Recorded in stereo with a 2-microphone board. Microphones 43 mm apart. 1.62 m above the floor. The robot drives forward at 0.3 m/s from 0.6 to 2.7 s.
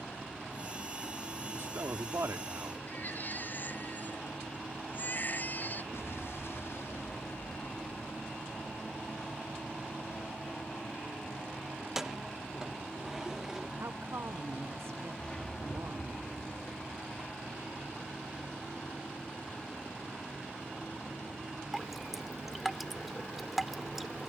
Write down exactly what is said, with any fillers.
Still, we bought it now. How calm this morning.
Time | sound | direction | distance
1.5 | a man speaking | 80° right | ?
2.9 | a baby crying | 45° left (ahead or behind) | ?
5.9 | an explosion | 75° left (ahead or behind) | ?
11.8 | keys jangling | 10° right (ahead or behind) | ?
13.8 | a woman speaking | 65° right (ahead or behind) | ?
15.2 | a whoosh | 15° left (ahead or behind) | ?
21.7 | dripping | 5° right (ahead or behind) | ?